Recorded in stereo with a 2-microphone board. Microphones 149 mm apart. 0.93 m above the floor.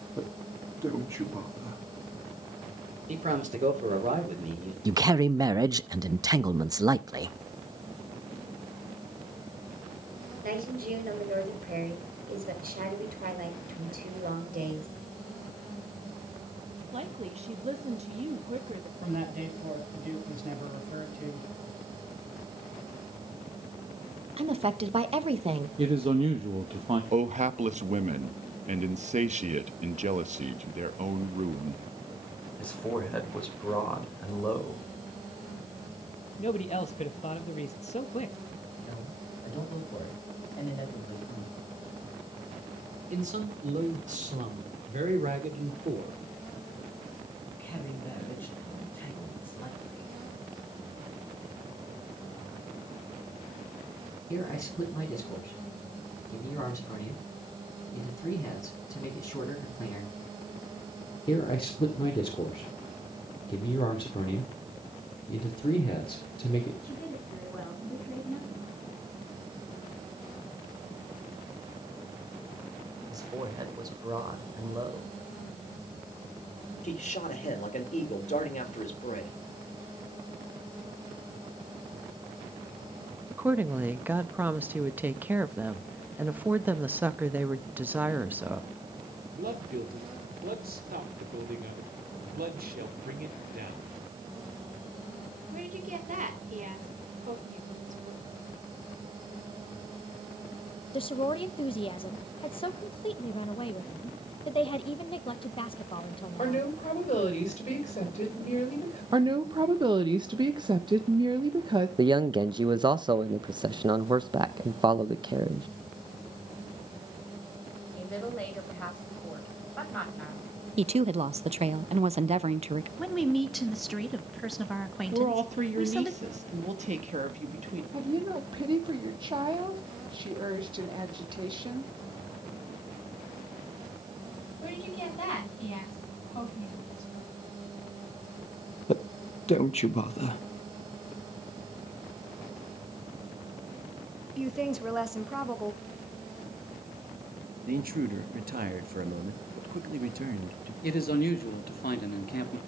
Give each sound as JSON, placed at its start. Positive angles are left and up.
{"t": 0.2, "sound": "a man speaking", "side_deg": -20, "distance_m": 1.8}
{"t": 3.1, "sound": "a man speaking", "side_deg": -50, "distance_m": 3.5}
{"t": 4.8, "sound": "a man speaking", "side_deg": -25, "distance_m": 0.6}
{"t": 10.4, "sound": "a woman speaking", "side_deg": -65, "distance_m": 4.0}
{"t": 16.9, "sound": "a woman speaking", "side_deg": -40, "distance_m": 1.8}
{"t": 19.0, "sound": "a man speaking", "side_deg": -60, "distance_m": 4.5}
{"t": 24.4, "sound": "a woman speaking", "side_deg": -40, "distance_m": 1.0}
{"t": 25.8, "sound": "a man speaking", "side_deg": -35, "distance_m": 1.0}
{"t": 27.1, "sound": "a man speaking", "side_deg": -45, "distance_m": 0.8}
{"t": 32.6, "sound": "a man speaking", "side_deg": 10, "distance_m": 4.0}
{"t": 36.4, "sound": "a man speaking", "side_deg": 45, "distance_m": 0.9}
{"t": 38.8, "sound": "a man speaking", "side_deg": 30, "distance_m": 6.0}
{"t": 43.1, "sound": "a man speaking", "side_deg": -50, "distance_m": 2.5}
{"t": 47.5, "sound": "a man speaking", "side_deg": 15, "distance_m": 4.5}
{"t": 54.3, "sound": "a man speaking", "side_deg": 20, "distance_m": 9.5}
{"t": 61.3, "sound": "a man speaking", "side_deg": 30, "distance_m": 2.5}
{"t": 66.8, "sound": "a woman speaking", "side_deg": 0, "distance_m": 8.5}
{"t": 73.1, "sound": "a man speaking", "side_deg": -25, "distance_m": 3.5}
{"t": 76.8, "sound": "a man speaking", "side_deg": 50, "distance_m": 2.5}
{"t": 83.3, "sound": "a woman speaking", "side_deg": -10, "distance_m": 0.8}
{"t": 89.4, "sound": "a man speaking", "side_deg": -70, "distance_m": 3.0}
{"t": 95.5, "sound": "a woman speaking", "side_deg": -55, "distance_m": 3.5}
{"t": 100.9, "sound": "a woman speaking", "side_deg": 35, "distance_m": 1.0}
{"t": 106.4, "sound": "a woman speaking", "side_deg": 45, "distance_m": 4.5}
{"t": 109.1, "sound": "a woman speaking", "side_deg": -30, "distance_m": 0.8}
{"t": 112.0, "sound": "a man speaking", "side_deg": -30, "distance_m": 0.7}
{"t": 118.0, "sound": "a woman speaking", "side_deg": 10, "distance_m": 5.5}
{"t": 120.8, "sound": "a woman speaking", "side_deg": -40, "distance_m": 0.6}
{"t": 123.0, "sound": "a woman speaking", "side_deg": 0, "distance_m": 1.6}
{"t": 125.1, "sound": "a woman speaking", "side_deg": -45, "distance_m": 1.7}
{"t": 127.9, "sound": "a woman speaking", "side_deg": -30, "distance_m": 2.0}
{"t": 134.6, "sound": "a woman speaking", "side_deg": 35, "distance_m": 10.0}
{"t": 138.9, "sound": "a man speaking", "side_deg": 45, "distance_m": 0.9}
{"t": 144.4, "sound": "a woman speaking", "side_deg": 0, "distance_m": 1.2}
{"t": 147.7, "sound": "a man speaking", "side_deg": -65, "distance_m": 1.2}
{"t": 150.8, "sound": "a man speaking", "side_deg": 75, "distance_m": 1.6}